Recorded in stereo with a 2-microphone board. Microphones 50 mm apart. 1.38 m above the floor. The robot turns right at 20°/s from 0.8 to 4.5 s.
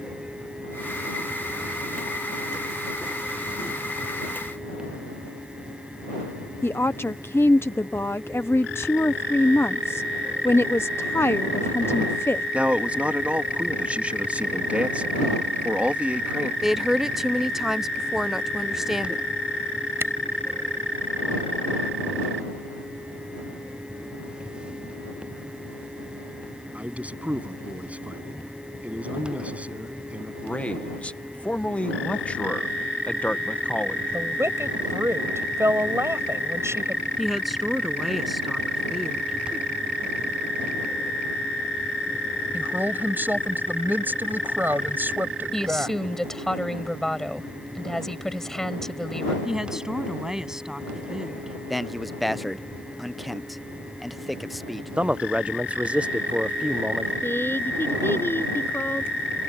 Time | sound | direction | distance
6.6 | a woman speaking | 60° left (ahead or behind) | ?
12.5 | a man speaking | 30° right (ahead or behind) | ?
16.6 | a woman speaking | 10° right (ahead or behind) | ?
20.0 | a camera shutter | 65° right (ahead or behind) | ?
26.7 | a man speaking | 30° right (ahead or behind) | ?
30.4 | a man speaking | 30° left (ahead or behind) | ?
34.1 | a woman speaking | 80° right | ?
37.2 | a woman speaking | centre (ahead or behind) | ?
42.5 | a woman speaking | 45° right (ahead or behind) | ?
45.5 | a woman speaking | 10° left (ahead or behind) | ?
49.5 | a woman speaking | 10° right (ahead or behind) | ?
51.7 | a man speaking | centre (ahead or behind) | ?
55.0 | a man speaking | 25° right (ahead or behind) | ?
57.2 | a woman speaking | 55° left (ahead or behind) | ?